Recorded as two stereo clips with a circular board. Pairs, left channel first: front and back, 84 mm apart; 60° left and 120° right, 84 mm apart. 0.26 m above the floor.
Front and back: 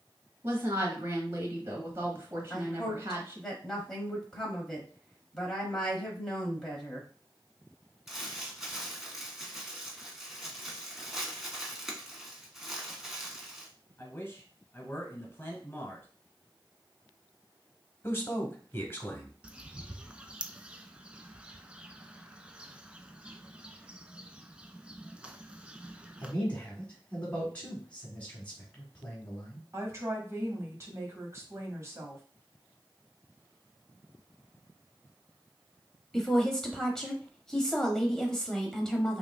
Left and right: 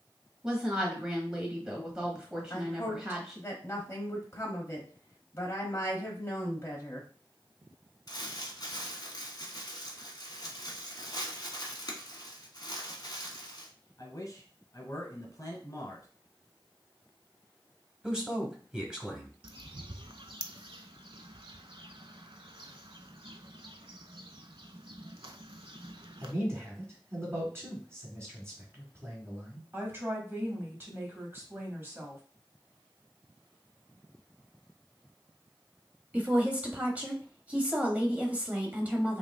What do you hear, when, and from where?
0.4 s a woman speaking: 165° left, 1.3 m
2.5 s a woman speaking: 75° left, 1.0 m
8.1 s crumpling: 95° left, 1.2 m
14.0 s a man speaking: 50° left, 1.4 m
18.0 s a man speaking: 45° right, 1.3 m
19.4 s a bird: 100° right, 0.6 m
26.2 s a man speaking: 70° right, 1.7 m
29.7 s a woman speaking: 165° right, 1.5 m
36.1 s a woman speaking: 70° right, 1.1 m